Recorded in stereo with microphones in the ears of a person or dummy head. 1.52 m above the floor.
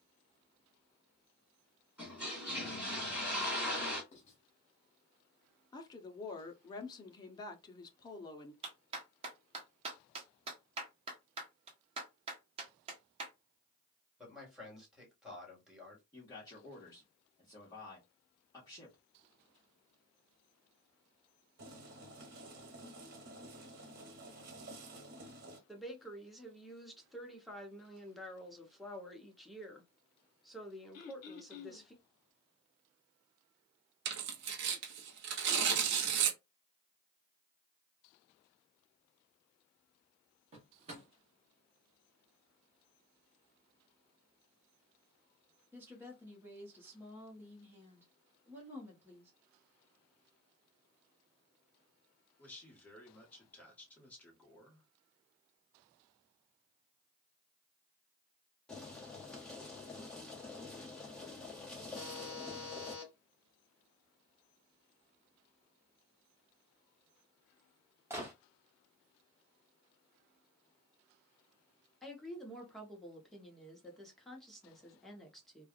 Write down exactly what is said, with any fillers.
After the war, Remsen came back to his polo and But my friends take thought of the art. You got your orders, and so have I. Up ship. The bakeries have used thirty-five million barrels of flour each year, so the importance of this feat. Mister Bethany raised a small, lean hand. One moment, please. Was she very much attached to Mister Gore? I agree the more probable opinion is that this consciousness is annexed to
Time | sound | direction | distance
2.0 | a toilet flushing | 10° right (ahead or behind) | 2.5 m
4.1 | writing | 35° left (ahead or behind) | 1.8 m
5.7 | a woman speaking | 20° left (ahead or behind) | 0.7 m
8.6 | a clap | 35° right (ahead or behind) | 1.1 m
14.2 | a man speaking | 10° right (ahead or behind) | 1.8 m
16.1 | a man speaking | 15° left (ahead or behind) | 1.3 m
21.6 | boiling | 60° right (ahead or behind) | 1.2 m
25.7 | a woman speaking | 5° right (ahead or behind) | 0.9 m
30.9 | throat clearing | 45° left (ahead or behind) | 1.3 m
34.0 | tearing paper | 70° right (ahead or behind) | 0.9 m
40.5 | a drawer | 25° right (ahead or behind) | 0.8 m
45.7 | a woman speaking | 15° right (ahead or behind) | 1.1 m
52.4 | a man speaking | 5° left (ahead or behind) | 1.5 m
58.7 | boiling | centre (ahead or behind) | 1.4 m
62.0 | a buzzer | 5° right (ahead or behind) | 1.8 m
68.1 | a gunshot | 10° right (ahead or behind) | 0.6 m
72.0 | a woman speaking | 5° right (ahead or behind) | 1.0 m